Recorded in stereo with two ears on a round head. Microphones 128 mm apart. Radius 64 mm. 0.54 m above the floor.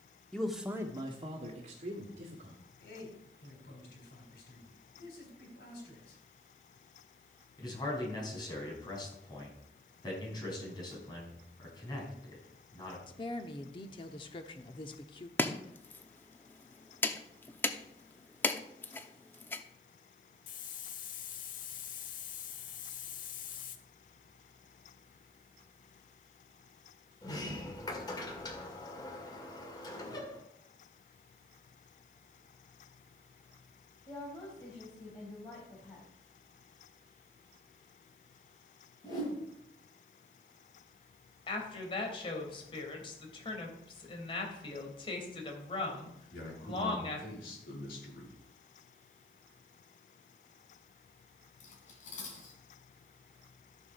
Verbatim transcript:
You will find my father extremely difficult. Hey, interposed your father sternly. This is preposterous. It is hardly necessary to press the point that interest and discipline are connected, not... Spare me a detailed description of this peculiar... They are most interesting and delightful pets. After that show of spirits, the turnips in that field tasted of rum, yeah, long after the mystery.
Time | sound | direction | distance
0.3 | a man speaking | 5° left (ahead or behind) | 1.4 m
2.8 | a man speaking | 75° left (ahead or behind) | 4.5 m
7.6 | a man speaking | 30° left (ahead or behind) | 5 m
13.1 | a woman speaking | 35° left (ahead or behind) | 1.0 m
15.4 | chopping | 15° left (ahead or behind) | 0.8 m
20.5 | a hiss | 60° left (ahead or behind) | 1.1 m
27.2 | a sliding door | 25° left (ahead or behind) | 2 m
34.1 | a woman speaking | 25° left (ahead or behind) | 3.5 m
39.0 | a whoosh | 25° left (ahead or behind) | 5.5 m
41.5 | a woman speaking | 35° left (ahead or behind) | 3 m
46.3 | a man speaking | 70° left (ahead or behind) | 7 m
51.6 | cutlery clinking | 55° left (ahead or behind) | 3 m